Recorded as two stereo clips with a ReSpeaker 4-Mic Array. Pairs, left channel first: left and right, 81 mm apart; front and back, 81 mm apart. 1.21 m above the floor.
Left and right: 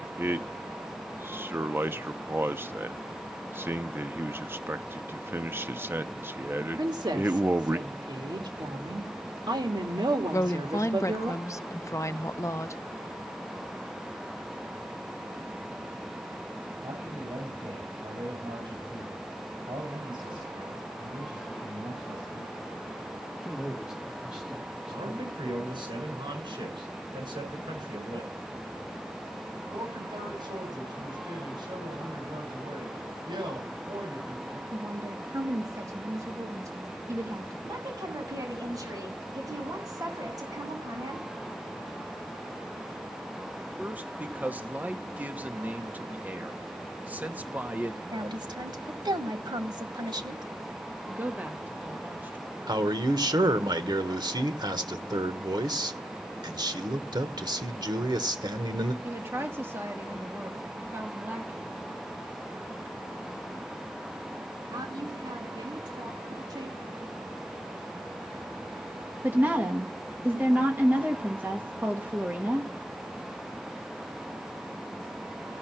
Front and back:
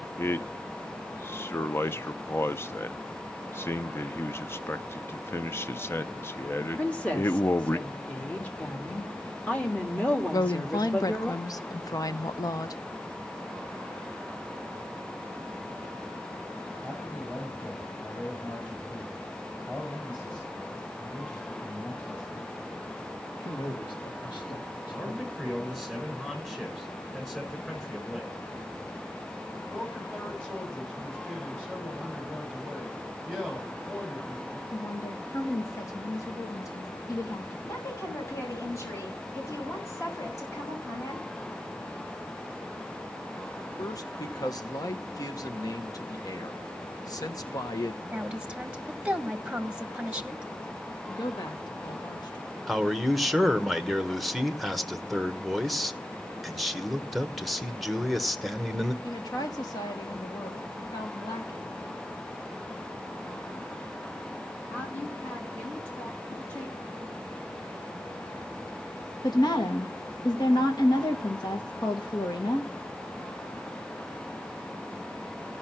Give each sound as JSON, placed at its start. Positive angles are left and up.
{"t": 0.2, "sound": "a man speaking", "azimuth_deg": -45, "distance_m": 0.6}
{"t": 6.8, "sound": "a woman speaking", "azimuth_deg": -70, "distance_m": 2.0}
{"t": 10.3, "sound": "a woman speaking", "azimuth_deg": 40, "distance_m": 0.7}
{"t": 16.8, "sound": "a man speaking", "azimuth_deg": -75, "distance_m": 6.5}
{"t": 23.4, "sound": "a man speaking", "azimuth_deg": -10, "distance_m": 2.0}
{"t": 24.9, "sound": "a man speaking", "azimuth_deg": -85, "distance_m": 5.5}
{"t": 29.7, "sound": "a man speaking", "azimuth_deg": -80, "distance_m": 5.5}
{"t": 34.7, "sound": "a woman speaking", "azimuth_deg": -45, "distance_m": 1.3}
{"t": 37.6, "sound": "a woman speaking", "azimuth_deg": -50, "distance_m": 7.0}
{"t": 43.8, "sound": "a man speaking", "azimuth_deg": -25, "distance_m": 1.2}
{"t": 48.1, "sound": "a woman speaking", "azimuth_deg": -100, "distance_m": 1.3}
{"t": 51.1, "sound": "a woman speaking", "azimuth_deg": -25, "distance_m": 1.6}
{"t": 52.7, "sound": "a man speaking", "azimuth_deg": -90, "distance_m": 1.3}
{"t": 59.0, "sound": "a woman speaking", "azimuth_deg": -30, "distance_m": 2.5}
{"t": 64.7, "sound": "a woman speaking", "azimuth_deg": -65, "distance_m": 3.0}
{"t": 69.2, "sound": "a woman speaking", "azimuth_deg": -25, "distance_m": 1.9}